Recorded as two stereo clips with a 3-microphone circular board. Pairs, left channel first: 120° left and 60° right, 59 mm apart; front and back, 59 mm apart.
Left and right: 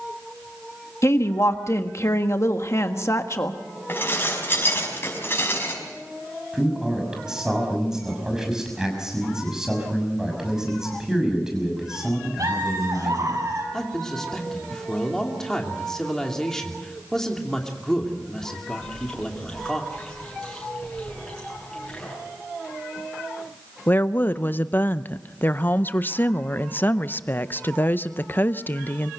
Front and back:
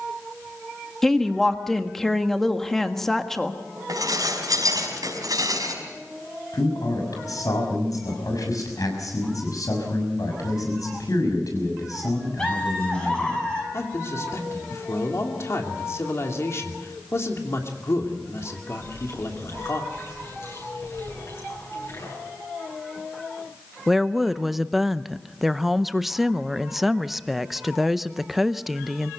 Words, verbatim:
Katy walked in carrying a little hand satchel. True art softens the harshest accents of suffering by placing superior to it some elevating idea. I've been suspecting for a long time that civilization wasn't much good unless it got people like my father. Where wood was abundant, their homes were similar in some respects to those of the coast Indian.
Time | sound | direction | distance
1.0 | a woman speaking | 85° left | 1.4 m
3.9 | dishes clattering | 170° left | 4.5 m
6.5 | a man speaking | 20° left | 6.5 m
12.4 | laughter | 75° right | 7 m
13.7 | a man speaking | 40° left | 2.5 m
18.8 | chewing | 40° left | 10 m
23.9 | a woman speaking | 95° left | 0.6 m